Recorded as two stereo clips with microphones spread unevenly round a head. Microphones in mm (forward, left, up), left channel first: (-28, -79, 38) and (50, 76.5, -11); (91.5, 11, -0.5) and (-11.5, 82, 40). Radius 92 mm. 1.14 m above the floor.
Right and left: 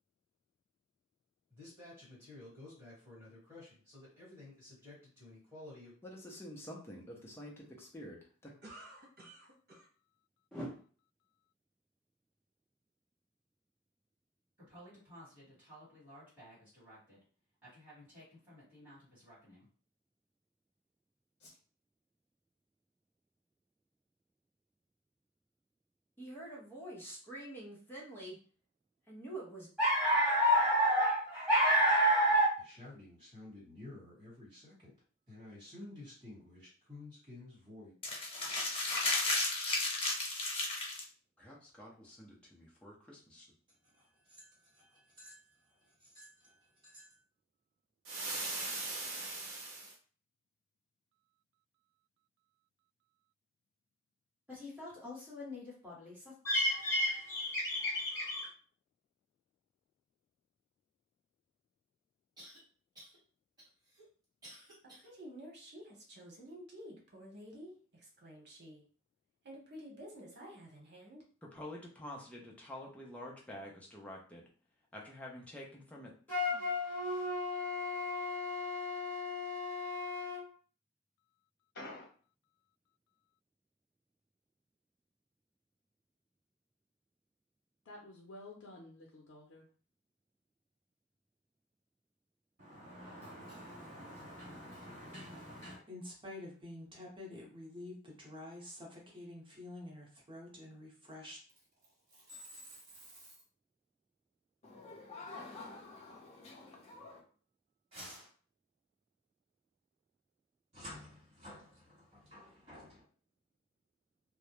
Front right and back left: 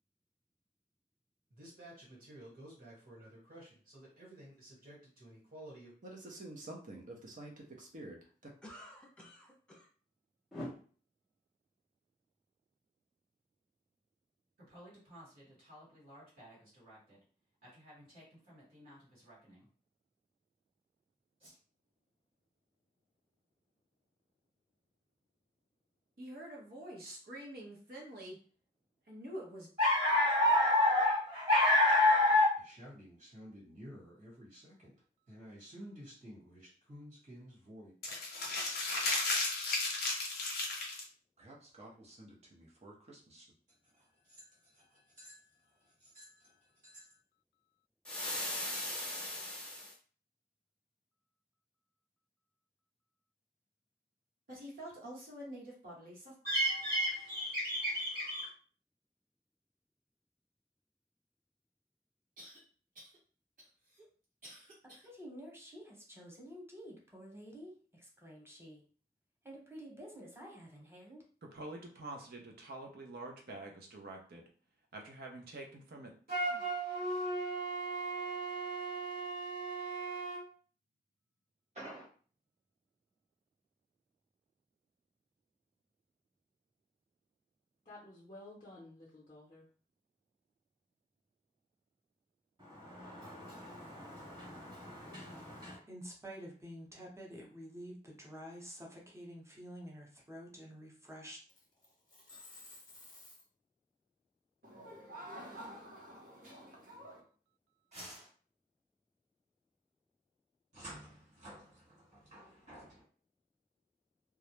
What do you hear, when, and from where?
1.5 s a man speaking: 135° left, 1.5 m
6.0 s a man speaking: 155° left, 0.6 m
8.6 s a cough: 45° left, 1.1 m
10.5 s a whoosh: 165° right, 0.6 m
14.6 s a woman speaking: 140° left, 1.4 m
21.4 s a whoosh: 150° right, 0.9 m
26.2 s a woman speaking: 165° left, 0.8 m
29.8 s a dog barking: 155° left, 1.6 m
32.6 s a man speaking: 130° left, 1.5 m
38.0 s crumpling: 65° right, 0.7 m
41.4 s a man speaking: 140° left, 0.7 m
43.7 s cutlery clinking: 130° left, 1.3 m
48.0 s frying: 50° left, 0.8 m
54.5 s a woman speaking: 135° left, 1.2 m
56.5 s a bird: 165° left, 1.1 m
62.4 s a cough: 135° left, 1.5 m
64.8 s a woman speaking: 70° left, 1.0 m
71.4 s a woman speaking: 155° left, 0.5 m
76.3 s a flute: 165° left, 1.2 m
81.8 s an explosion: 155° right, 0.9 m
87.8 s a woman speaking: 90° right, 0.5 m
92.6 s a sliding door: 120° left, 1.6 m
95.9 s a woman speaking: 65° left, 0.8 m
101.5 s a dropped coin: 30° left, 1.2 m
104.6 s laughter: straight behind, 0.8 m
107.9 s a whoosh: 125° left, 1.6 m
110.7 s a cupboard door: 125° left, 1.6 m